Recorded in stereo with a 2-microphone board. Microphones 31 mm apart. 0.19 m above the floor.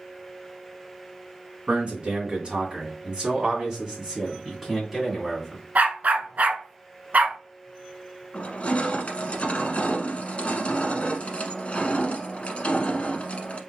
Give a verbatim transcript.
Vern's a damn good talker, and so obviously sincere, you can't get anywhere with him.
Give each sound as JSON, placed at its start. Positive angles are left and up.
{"t": 1.7, "sound": "a man speaking", "side_deg": -40, "distance_m": 2.0}
{"t": 5.8, "sound": "a dog barking", "side_deg": -65, "distance_m": 0.7}
{"t": 8.3, "sound": "crushing", "side_deg": 50, "distance_m": 0.9}